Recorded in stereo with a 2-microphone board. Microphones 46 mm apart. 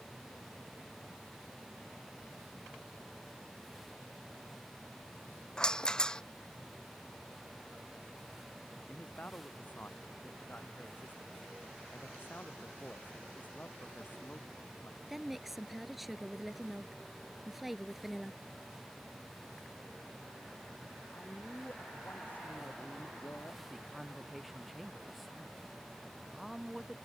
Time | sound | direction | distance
5.6 | a rattle | 15° left (ahead or behind) | ?
8.9 | a man speaking | 35° left (ahead or behind) | ?
15.1 | a woman speaking | 5° right (ahead or behind) | ?
21.1 | a man speaking | 40° left (ahead or behind) | ?
23.7 | a man speaking | centre (ahead or behind) | ?